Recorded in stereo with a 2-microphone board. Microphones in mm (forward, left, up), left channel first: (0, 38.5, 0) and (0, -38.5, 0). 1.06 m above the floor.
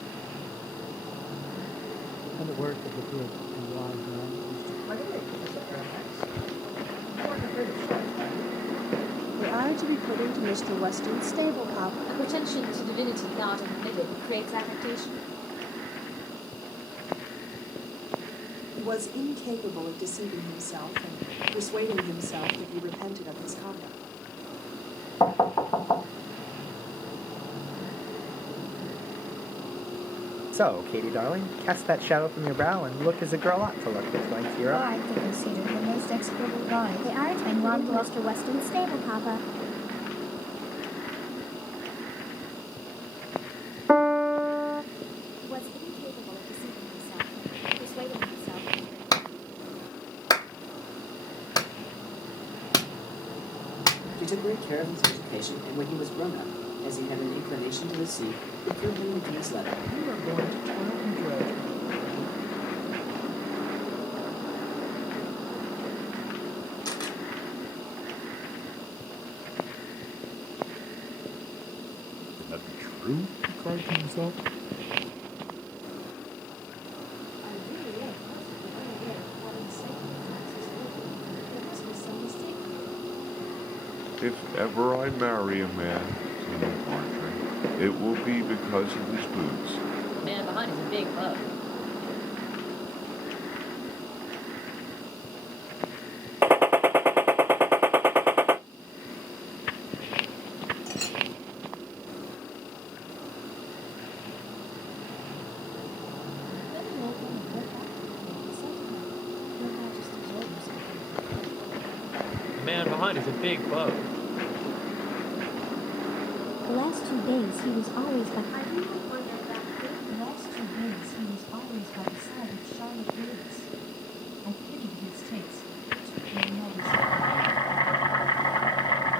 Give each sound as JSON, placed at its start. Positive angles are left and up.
{"t": 2.4, "sound": "a man speaking", "side_deg": 40, "distance_m": 0.6}
{"t": 4.9, "sound": "a man speaking", "side_deg": 35, "distance_m": 5.5}
{"t": 9.4, "sound": "a woman speaking", "side_deg": -50, "distance_m": 0.7}
{"t": 12.1, "sound": "a woman speaking", "side_deg": 55, "distance_m": 2.5}
{"t": 18.8, "sound": "a woman speaking", "side_deg": -40, "distance_m": 2.5}
{"t": 25.2, "sound": "knocking", "side_deg": 65, "distance_m": 1.2}
{"t": 30.5, "sound": "a man speaking", "side_deg": -25, "distance_m": 0.7}
{"t": 34.7, "sound": "a woman speaking", "side_deg": -25, "distance_m": 0.8}
{"t": 37.0, "sound": "a woman speaking", "side_deg": -25, "distance_m": 1.3}
{"t": 43.9, "sound": "a piano", "side_deg": -20, "distance_m": 0.5}
{"t": 45.4, "sound": "a woman speaking", "side_deg": 20, "distance_m": 1.8}
{"t": 49.1, "sound": "a clap", "side_deg": 55, "distance_m": 1.4}
{"t": 54.2, "sound": "a man speaking", "side_deg": 55, "distance_m": 3.5}
{"t": 59.9, "sound": "a woman speaking", "side_deg": -30, "distance_m": 0.9}
{"t": 66.8, "sound": "a camera shutter", "side_deg": 60, "distance_m": 3.5}
{"t": 72.4, "sound": "a man speaking", "side_deg": -35, "distance_m": 0.6}
{"t": 77.4, "sound": "a woman speaking", "side_deg": 35, "distance_m": 5.0}
{"t": 84.2, "sound": "a man speaking", "side_deg": -15, "distance_m": 0.8}
{"t": 90.2, "sound": "a woman speaking", "side_deg": -10, "distance_m": 2.5}
{"t": 96.4, "sound": "a gunshot", "side_deg": -30, "distance_m": 0.6}
{"t": 100.9, "sound": "a clink", "side_deg": 35, "distance_m": 1.7}
{"t": 106.7, "sound": "a woman speaking", "side_deg": -65, "distance_m": 1.9}
{"t": 112.6, "sound": "a woman speaking", "side_deg": 10, "distance_m": 0.9}
{"t": 116.7, "sound": "a woman speaking", "side_deg": 70, "distance_m": 0.5}
{"t": 118.5, "sound": "a woman speaking", "side_deg": 65, "distance_m": 3.5}
{"t": 120.1, "sound": "a woman speaking", "side_deg": 0, "distance_m": 6.0}
{"t": 126.8, "sound": "boiling", "side_deg": 75, "distance_m": 2.0}